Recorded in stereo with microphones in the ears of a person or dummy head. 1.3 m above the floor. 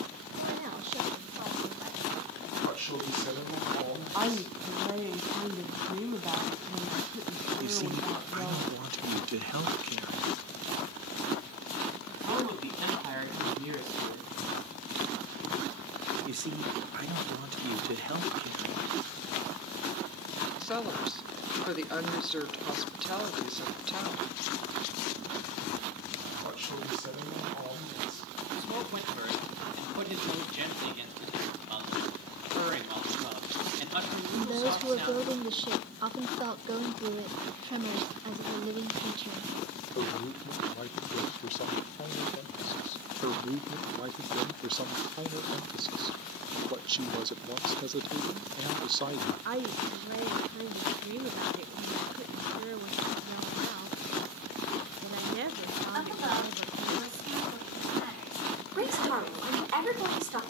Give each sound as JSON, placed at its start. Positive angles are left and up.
{"t": 0.4, "sound": "a woman speaking", "side_deg": -60, "distance_m": 1.4}
{"t": 2.6, "sound": "a woman speaking", "side_deg": -65, "distance_m": 8.0}
{"t": 4.1, "sound": "a woman speaking", "side_deg": -15, "distance_m": 1.3}
{"t": 7.6, "sound": "a man speaking", "side_deg": -90, "distance_m": 0.8}
{"t": 12.2, "sound": "a man speaking", "side_deg": -40, "distance_m": 8.0}
{"t": 16.2, "sound": "a man speaking", "side_deg": -55, "distance_m": 1.3}
{"t": 20.6, "sound": "a woman speaking", "side_deg": -5, "distance_m": 2.0}
{"t": 26.4, "sound": "a woman speaking", "side_deg": -55, "distance_m": 8.0}
{"t": 28.6, "sound": "a man speaking", "side_deg": -40, "distance_m": 2.5}
{"t": 34.3, "sound": "a woman speaking", "side_deg": -25, "distance_m": 1.1}
{"t": 40.0, "sound": "a man speaking", "side_deg": 40, "distance_m": 0.8}
{"t": 43.2, "sound": "a man speaking", "side_deg": -30, "distance_m": 0.6}
{"t": 49.5, "sound": "a woman speaking", "side_deg": -60, "distance_m": 0.7}
{"t": 55.9, "sound": "a woman speaking", "side_deg": -60, "distance_m": 7.5}
{"t": 58.8, "sound": "a woman speaking", "side_deg": -60, "distance_m": 4.5}